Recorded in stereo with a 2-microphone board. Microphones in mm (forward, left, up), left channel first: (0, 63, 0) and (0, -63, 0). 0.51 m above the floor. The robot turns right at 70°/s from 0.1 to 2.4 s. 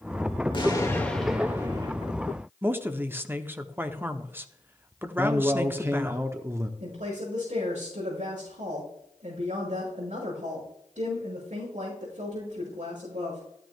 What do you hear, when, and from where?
0.5 s an explosion: 130° left, 1.8 m; by 2.0 s 125° right, 1.8 m
2.6 s a man speaking: 15° right (ahead or behind), 0.8 m
5.2 s a man speaking: 20° right (ahead or behind), 0.8 m
6.8 s a woman speaking: 70° right (ahead or behind), 6 m